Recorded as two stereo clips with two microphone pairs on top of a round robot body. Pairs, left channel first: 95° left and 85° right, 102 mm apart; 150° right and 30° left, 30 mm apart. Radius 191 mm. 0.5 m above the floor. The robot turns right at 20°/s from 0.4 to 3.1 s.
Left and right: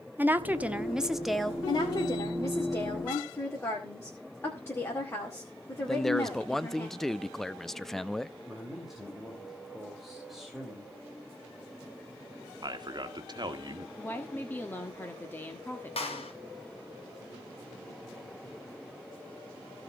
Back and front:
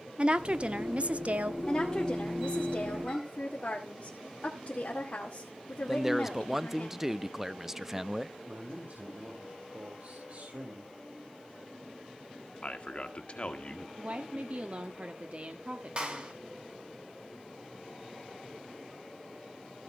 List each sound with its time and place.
0.2 s a woman speaking: 15° right, 1.3 m; by 1.6 s 10° left, 1.3 m
1.6 s a woman speaking: 130° left, 2.5 m; by 6.9 s 160° left, 2.5 m
5.9 s a man speaking: 10° left, 0.6 m
8.4 s a man speaking: 5° left, 3 m
12.6 s a man speaking: 105° right, 1.8 m
14.0 s a woman speaking: 30° left, 1.5 m
16.0 s a clap: 80° left, 3.5 m